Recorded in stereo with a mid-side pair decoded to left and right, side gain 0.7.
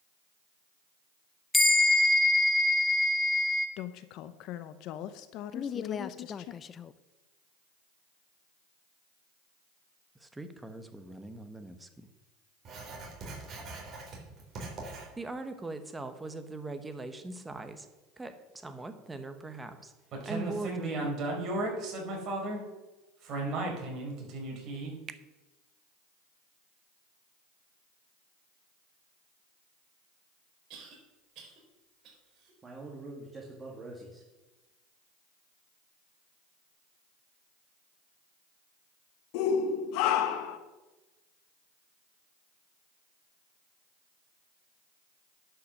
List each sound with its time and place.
1.5 s a bell: 10° left, 1.0 m
3.8 s a woman speaking: 60° left, 0.7 m
5.5 s a woman speaking: 30° left, 0.6 m
10.2 s a man speaking: 10° right, 1.2 m
12.7 s writing: 40° right, 3.5 m
15.2 s a woman speaking: 15° right, 1.2 m
20.1 s a man speaking: 50° right, 4.5 m
25.1 s a finger snap: 35° right, 0.7 m
30.7 s a cough: 50° right, 4.5 m
32.6 s a man speaking: 20° right, 2 m
39.3 s a shout: 70° left, 1.3 m